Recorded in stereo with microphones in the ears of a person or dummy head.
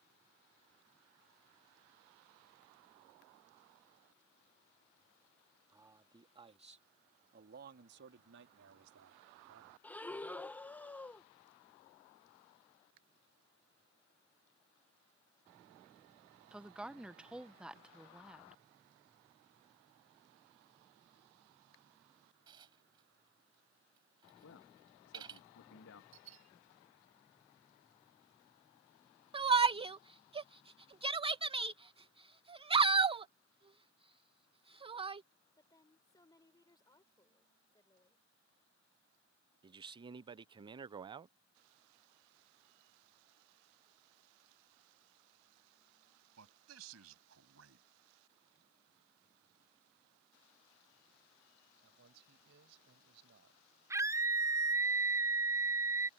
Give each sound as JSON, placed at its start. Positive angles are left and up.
{"t": 5.7, "sound": "a man speaking", "side_deg": -15}
{"t": 9.8, "sound": "breathing", "side_deg": 10}
{"t": 16.5, "sound": "a woman speaking", "side_deg": 0}
{"t": 22.5, "sound": "dishes clattering", "side_deg": -25}
{"t": 24.4, "sound": "a man speaking", "side_deg": 75}
{"t": 26.1, "sound": "a bell", "side_deg": -40}
{"t": 29.3, "sound": "a shout", "side_deg": -25}
{"t": 35.6, "sound": "a woman speaking", "side_deg": 20}
{"t": 39.6, "sound": "a man speaking", "side_deg": -20}
{"t": 46.4, "sound": "a man speaking", "side_deg": -80}
{"t": 51.8, "sound": "a man speaking", "side_deg": -65}
{"t": 53.9, "sound": "a scream", "side_deg": -15}